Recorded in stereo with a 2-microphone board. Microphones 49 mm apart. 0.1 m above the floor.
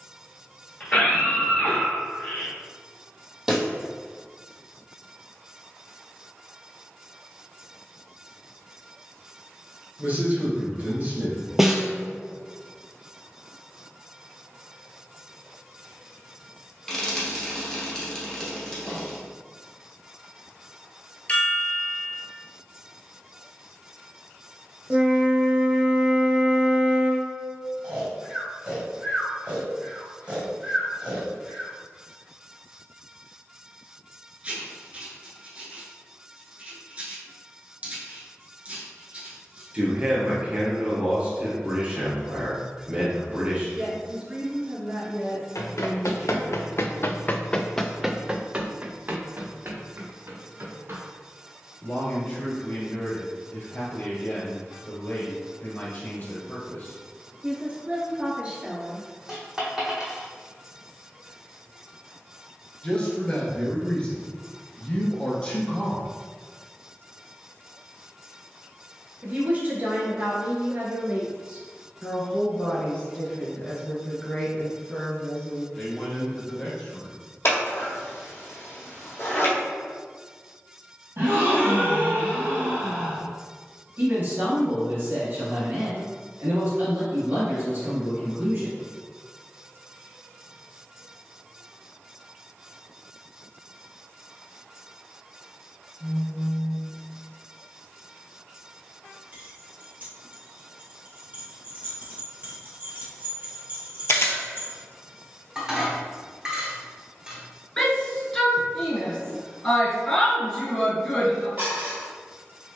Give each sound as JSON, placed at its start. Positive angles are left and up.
{"t": 0.8, "sound": "a scream", "side_deg": 20, "distance_m": 1.7}
{"t": 3.5, "sound": "a pop", "side_deg": -10, "distance_m": 0.6}
{"t": 10.0, "sound": "a man speaking", "side_deg": -40, "distance_m": 1.9}
{"t": 11.6, "sound": "a snare drum", "side_deg": -5, "distance_m": 0.5}
{"t": 16.9, "sound": "frying", "side_deg": 10, "distance_m": 1.5}
{"t": 21.3, "sound": "a chime", "side_deg": 30, "distance_m": 0.7}
{"t": 24.9, "sound": "a flute", "side_deg": -30, "distance_m": 0.5}
{"t": 27.8, "sound": "snoring", "side_deg": -25, "distance_m": 1.5}
{"t": 34.4, "sound": "writing", "side_deg": -30, "distance_m": 0.9}
{"t": 39.7, "sound": "a man speaking", "side_deg": -30, "distance_m": 1.6}
{"t": 43.8, "sound": "a woman speaking", "side_deg": -20, "distance_m": 1.2}
{"t": 45.5, "sound": "running footsteps", "side_deg": 80, "distance_m": 1.2}
{"t": 51.8, "sound": "a man speaking", "side_deg": 40, "distance_m": 1.6}
{"t": 57.4, "sound": "a woman speaking", "side_deg": -25, "distance_m": 1.3}
{"t": 59.3, "sound": "a dropped coin", "side_deg": -10, "distance_m": 1.1}
{"t": 62.8, "sound": "a man speaking", "side_deg": 20, "distance_m": 1.4}
{"t": 69.2, "sound": "a woman speaking", "side_deg": -35, "distance_m": 1.3}
{"t": 72.0, "sound": "a woman speaking", "side_deg": 25, "distance_m": 1.2}
{"t": 75.8, "sound": "a man speaking", "side_deg": 10, "distance_m": 1.2}
{"t": 77.5, "sound": "scissors", "side_deg": 55, "distance_m": 1.5}
{"t": 81.2, "sound": "a gasp", "side_deg": -55, "distance_m": 2.0}
{"t": 84.0, "sound": "a man speaking", "side_deg": -45, "distance_m": 1.8}
{"t": 96.0, "sound": "a phone buzzing", "side_deg": 0, "distance_m": 0.8}
{"t": 99.3, "sound": "keys jangling", "side_deg": -35, "distance_m": 1.8}
{"t": 104.1, "sound": "a camera shutter", "side_deg": 60, "distance_m": 0.8}
{"t": 105.5, "sound": "dishes clattering", "side_deg": -15, "distance_m": 1.3}
{"t": 107.8, "sound": "a shout", "side_deg": 15, "distance_m": 1.1}
{"t": 111.6, "sound": "dishes clattering", "side_deg": -50, "distance_m": 1.8}